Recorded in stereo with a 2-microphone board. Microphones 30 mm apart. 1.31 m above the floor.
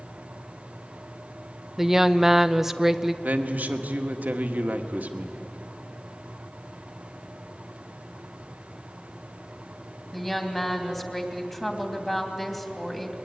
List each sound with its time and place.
1.8 s a woman speaking: 15° right (ahead or behind), 0.9 m
3.2 s a man speaking: 65° right (ahead or behind), 1.5 m
10.1 s a woman speaking: 10° left (ahead or behind), 2.5 m